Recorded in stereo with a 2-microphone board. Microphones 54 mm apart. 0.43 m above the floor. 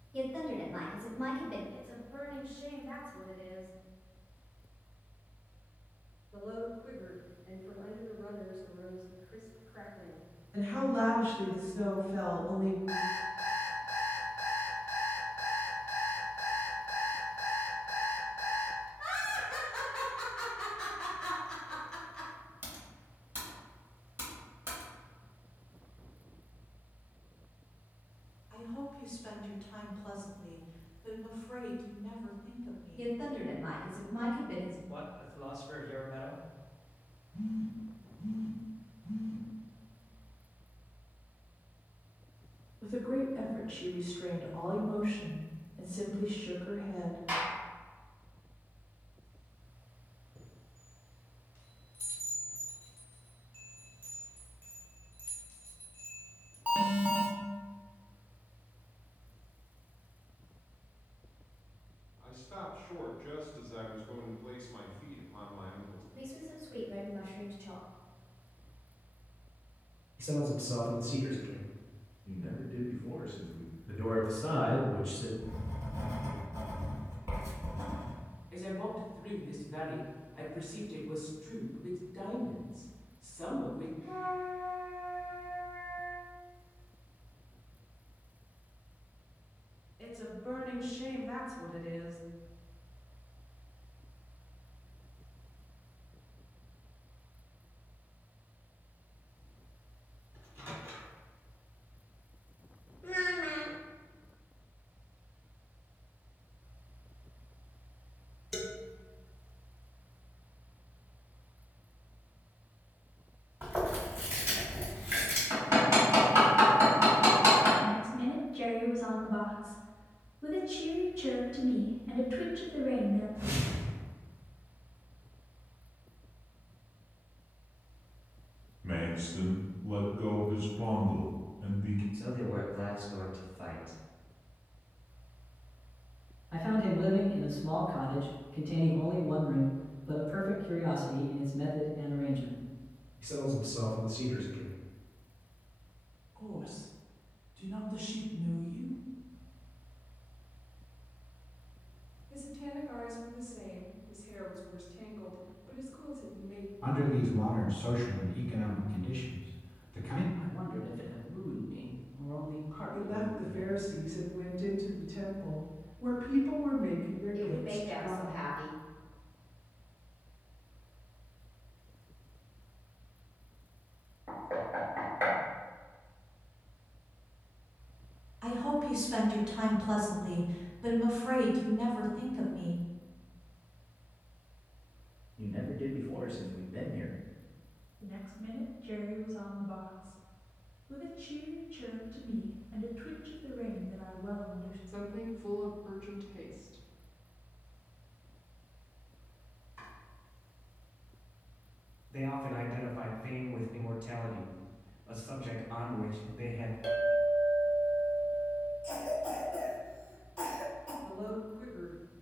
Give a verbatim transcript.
You thundered at Mike as if Mike had been... It's a burning shame, that's what it is. The load quivered, and from under the runners arose a crisp crackling. And how lavishly the snow fell, only... I hope you spend your time pleasantly, but I'm afraid you never think of me. He had thundered at Mike as if Mike had been his... What, a philosopher of your meadow? With a great effort, she restrained all emotion and simply shook her head. I stopped short just as I was going to place my feet upon my uncle's. These were some sweet red mushrooms chalk. He settles himself in the seeker's again. He never did before, since we... The door at the side, which said... As I walked through this valley, I perceived it was strewed with diamonds, some of which... It's a burning shame, that's what it is. With a cheery chirp to me and a twitch of the rein that... Magston let go of his bundle and began... So they were at last going to fight. I found him living in a small cottage containing only one room, but a perfect curiosity in its method and arrangement. He settles himself in the cedars again. Course, do not the sheep know you? His satanic eyes were the same, his hair was worse tangled, but his clothes had been made... Under these modern social and economic conditions, the kind... I wondered if it had ruined me, or only partly... They left the Pharisees and went into the temple, where people were making their gifts. It would make them so happy. I hope you spend your time pleasantly, but I'm afraid you never think of me. You never did before since we've been here. The next minute, Jerry was on the box, with a cheery chirp to me and a twitch of the rein that I well understood. Something full of urgent haste. They often identified pain with immortality, a subject on which they had... The load quivered,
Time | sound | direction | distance
0.1 | a woman speaking | 15° right (ahead or behind) | 1.1 m
1.7 | a woman speaking | 25° right (ahead or behind) | 1.6 m
6.3 | a woman speaking | 15° right (ahead or behind) | 1.0 m
10.5 | a woman speaking | 45° right (ahead or behind) | 1.8 m
12.9 | an alarm clock | 50° left (ahead or behind) | 0.7 m
19.0 | laughter | 15° left (ahead or behind) | 0.9 m
22.6 | typing on a keyboard | 45° right (ahead or behind) | 0.8 m
28.5 | a woman speaking | 20° left (ahead or behind) | 0.7 m
33.0 | a woman speaking | 25° right (ahead or behind) | 1.0 m
34.9 | a man speaking | centre (ahead or behind) | 1.1 m
37.3 | a phone buzzing | 30° right (ahead or behind) | 2.0 m
42.8 | a woman speaking | 15° left (ahead or behind) | 1.1 m
47.3 | a gunshot | 25° right (ahead or behind) | 0.8 m
50.4 | a chime | 35° left (ahead or behind) | 0.9 m
56.7 | an alarm | 25° right (ahead or behind) | 0.5 m
62.2 | a man speaking | 25° left (ahead or behind) | 0.8 m
66.1 | a woman speaking | 50° right (ahead or behind) | 1.6 m
70.2 | a man speaking | 50° right (ahead or behind) | 1.2 m
72.2 | a man speaking | 15° left (ahead or behind) | 1.4 m
73.9 | a man speaking | 5° left (ahead or behind) | 1.2 m
75.4 | writing | 75° right (ahead or behind) | 1.4 m
78.5 | a woman speaking | 5° right (ahead or behind) | 1.5 m
84.0 | a flute | 20° right (ahead or behind) | 1.4 m
90.0 | a woman speaking | 5° right (ahead or behind) | 0.8 m
100.3 | a microwave | 40° right (ahead or behind) | 1.8 m
103.0 | a child speaking | 40° left (ahead or behind) | 0.5 m
108.5 | a man speaking | 5° left (ahead or behind) | 0.7 m
113.6 | chewing | 45° right (ahead or behind) | 1.4 m
115.5 | hammering | 60° right (ahead or behind) | 1.3 m
117.8 | a woman speaking | 15° right (ahead or behind) | 1.7 m
123.3 | a whoosh | 50° right (ahead or behind) | 0.6 m
128.8 | a man speaking | 50° right (ahead or behind) | 1.5 m
132.1 | a man speaking | 30° right (ahead or behind) | 1.4 m
136.5 | a man speaking | 35° right (ahead or behind) | 1.9 m
143.2 | a man speaking | 35° right (ahead or behind) | 1.4 m
146.3 | a woman speaking | 30° right (ahead or behind) | 1.2 m
152.3 | a woman speaking | 5° right (ahead or behind) | 1.0 m
156.8 | a man speaking | 20° left (ahead or behind) | 1.2 m
160.4 | a man speaking | 20° left (ahead or behind) | 0.8 m
162.9 | a woman speaking | 45° right (ahead or behind) | 1.1 m
167.3 | a woman speaking | 15° right (ahead or behind) | 1.6 m
174.3 | knocking | 45° right (ahead or behind) | 1.1 m
178.4 | a woman speaking | 20° right (ahead or behind) | 0.9 m
185.4 | a man speaking | 35° right (ahead or behind) | 1.3 m
188.0 | a woman speaking | 35° right (ahead or behind) | 1.7 m
194.9 | a woman speaking | 15° right (ahead or behind) | 1.0 m
199.8 | chopping | 45° right (ahead or behind) | 1.9 m
202.1 | a man speaking | 25° right (ahead or behind) | 0.8 m
206.8 | a clink | 5° right (ahead or behind) | 0.7 m
208.8 | a cough | 20° left (ahead or behind) | 0.8 m
211.0 | a woman speaking | 40° right (ahead or behind) | 1.9 m